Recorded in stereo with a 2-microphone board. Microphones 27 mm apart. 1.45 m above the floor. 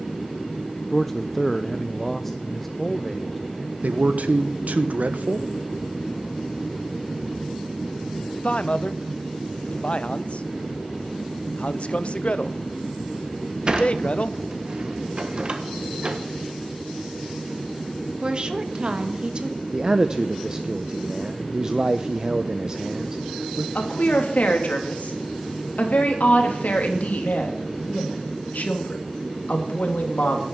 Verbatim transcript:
George the Third, having lost in his old age. They were too, too dreadful? Goodbye, Mother. Goodbye, Hans. Hans comes to Gretel. Good day, Gretel. For a short time, he took... The attitude of this guilty man, whose life he held in his hands, was... A queer affair, Jervis. A very odd affair indeed. Men, women, children, a boiling mob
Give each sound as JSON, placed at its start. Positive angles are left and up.
{"t": 0.9, "sound": "a man speaking", "side_deg": 5, "distance_m": 0.5}
{"t": 3.8, "sound": "a man speaking", "side_deg": -75, "distance_m": 1.2}
{"t": 8.4, "sound": "a man speaking", "side_deg": 50, "distance_m": 0.7}
{"t": 13.7, "sound": "a sliding door", "side_deg": -35, "distance_m": 1.2}
{"t": 18.2, "sound": "a woman speaking", "side_deg": -35, "distance_m": 1.5}
{"t": 19.7, "sound": "a man speaking", "side_deg": -30, "distance_m": 0.6}
{"t": 23.8, "sound": "a woman speaking", "side_deg": 75, "distance_m": 2.5}
{"t": 27.1, "sound": "a man speaking", "side_deg": 80, "distance_m": 2.5}